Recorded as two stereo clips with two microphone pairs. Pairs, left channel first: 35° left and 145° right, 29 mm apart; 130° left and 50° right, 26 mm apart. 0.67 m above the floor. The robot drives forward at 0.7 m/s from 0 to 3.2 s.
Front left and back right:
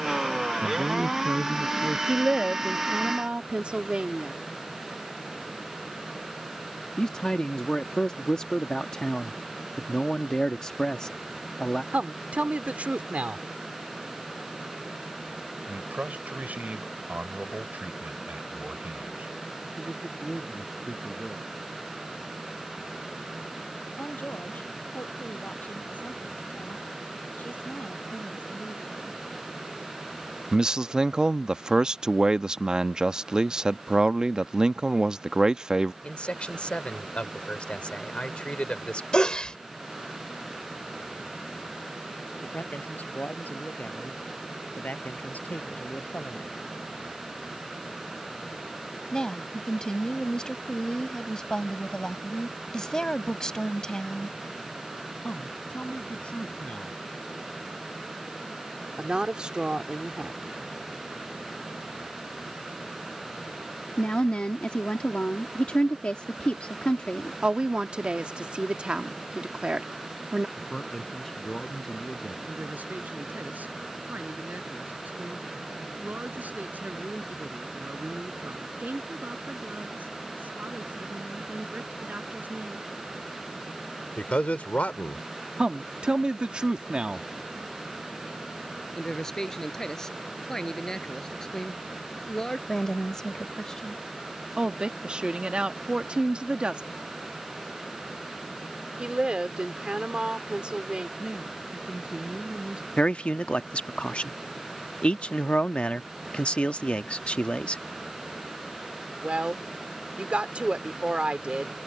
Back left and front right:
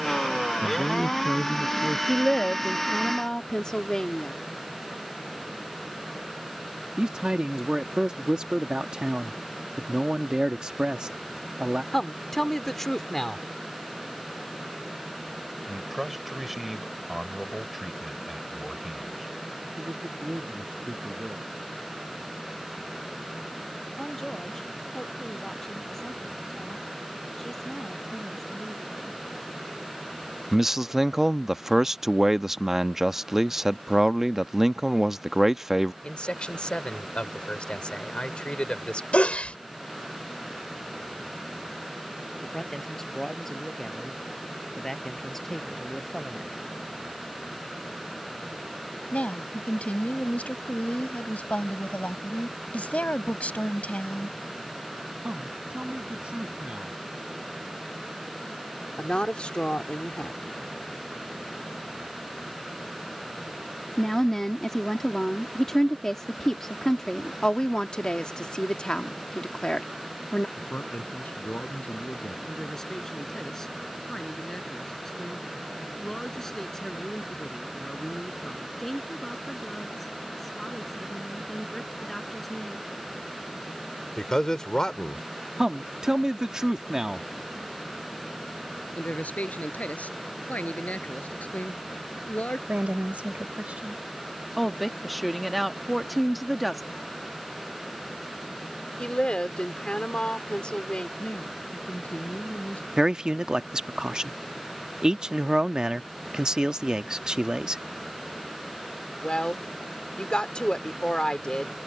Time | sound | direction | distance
0.6 | a man speaking | 175° right | ?
2.1 | a woman speaking | 160° right | ?
7.0 | a man speaking | 15° right | ?
11.9 | a man speaking | 155° right | ?
15.7 | a man speaking | 135° right | ?
19.8 | a man speaking | 70° right | ?
24.0 | a woman speaking | 55° left | ?
30.5 | a man speaking | 115° right | ?
36.0 | a man speaking | 80° left | ?
39.1 | a sneeze | 95° left | ?
42.4 | a man speaking | 50° left | ?
49.1 | a woman speaking | 100° left | ?
55.2 | a man speaking | 10° right | ?
59.0 | a woman speaking | 165° left | ?
64.0 | a woman speaking | 60° left | ?
67.4 | a woman speaking | 175° left | ?
70.6 | a man speaking | 110° left | ?
72.5 | a man speaking | 160° right | ?
78.8 | a woman speaking | 150° right | ?
84.2 | a man speaking | 65° left | ?
85.6 | a man speaking | 110° right | ?
89.0 | a man speaking | 110° left | ?
92.7 | a woman speaking | 30° right | ?
94.6 | a woman speaking | 140° right | ?
99.0 | a woman speaking | 170° left | ?
101.2 | a woman speaking | 160° left | ?
103.0 | a man speaking | 5° left | ?
109.2 | a woman speaking | 175° left | ?